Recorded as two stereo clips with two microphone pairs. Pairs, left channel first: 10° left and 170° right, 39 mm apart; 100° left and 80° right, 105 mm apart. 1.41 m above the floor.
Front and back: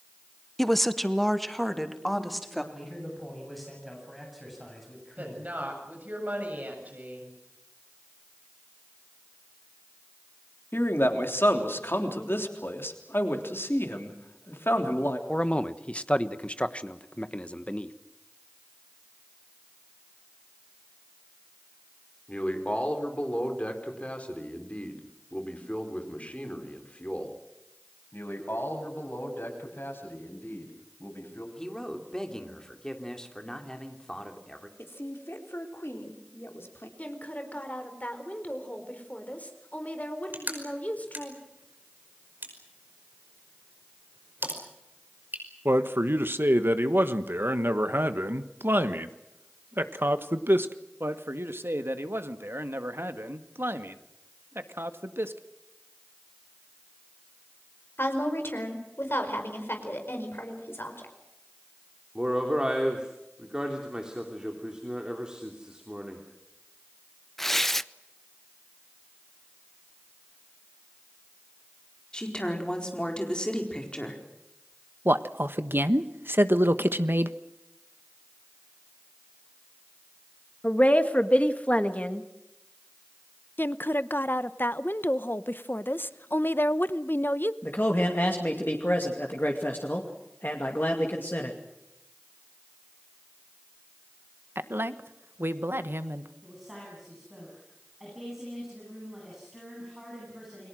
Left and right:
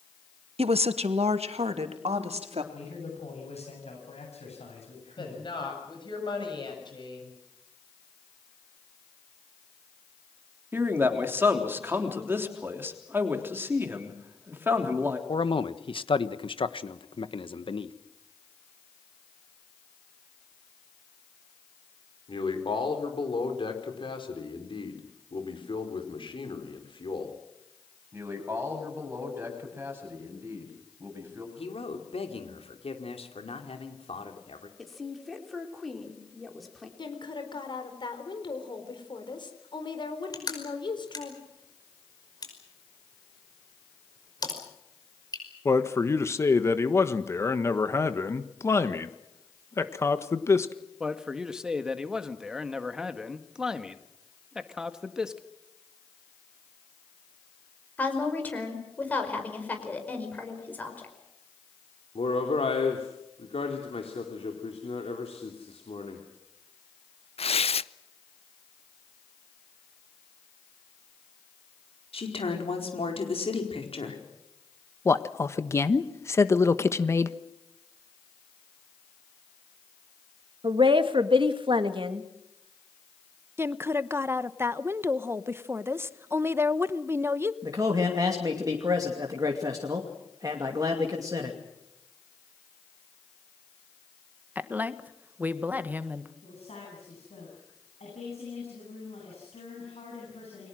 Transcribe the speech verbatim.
He was such a large-hearted, honest fellow. Even the pony was sent out for exercise with But Coon. not with your money, Aunt Jane. Hearing that my son was come to this place, I went to see him, and found him lying. For a moment, he studied the construction of the mechanism beneath. Nearly all of her below-deck capacity, indeed, will be filled with machinery and fuel. Nearly all of her below-deck capacity, indeed, will be filled. He wrote, begging her forgiveness for not having thought of everything. It seemed fit for a queen, yet was plain. Jim could have got out of that window hole before this, only there wouldn't be no use trying. But for you to say that he wasn't there and never had been, blimey, that cops the biscuit. But for you to say that he wasn't there and never had been, blimey, that cops the biscuit. Cosmo returned without having affected any part of his object. Moreover, I have regarded myself as your prisoner ever since this morning. She turned once more to the city picture. What, off again? Said the little kitchen maid. Hooray for Biddy Flanagan. Jim could have got out of that window hole before this, only there wouldn't be no use. The Kohen asked me to be present at the great festival, and I gladly consented. At length, we bled him and... It was Cyrus who spoke, advancing into the room like a stern, hard-hearted person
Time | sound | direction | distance
0.6 | a woman speaking | 75° right | 1.1 m
2.7 | a man speaking | 95° left | 8.5 m
5.2 | a woman speaking | 140° left | 7.5 m
10.7 | a man speaking | 10° right | 3.5 m
15.3 | a man speaking | 65° left | 1.2 m
22.3 | a man speaking | 60° left | 4.5 m
28.1 | a man speaking | 15° right | 7.5 m
31.6 | a man speaking | 80° left | 3 m
34.8 | a woman speaking | 10° left | 4.5 m
37.0 | a woman speaking | 55° left | 4 m
40.3 | crushing | 150° left | 5 m
45.6 | a man speaking | 160° left | 1.4 m
51.0 | a man speaking | 165° right | 1.6 m
58.0 | a woman speaking | 25° left | 5 m
62.1 | a man speaking | 115° left | 3 m
67.4 | tearing paper | 85° left | 0.6 m
72.1 | a woman speaking | 75° left | 4.5 m
75.0 | a man speaking | 160° left | 1.1 m
80.6 | a woman speaking | 45° right | 1.9 m
83.6 | a woman speaking | 15° right | 0.8 m
87.6 | a man speaking | 25° right | 2.5 m
94.5 | a woman speaking | 155° right | 1.5 m
96.4 | a woman speaking | 100° left | 9.5 m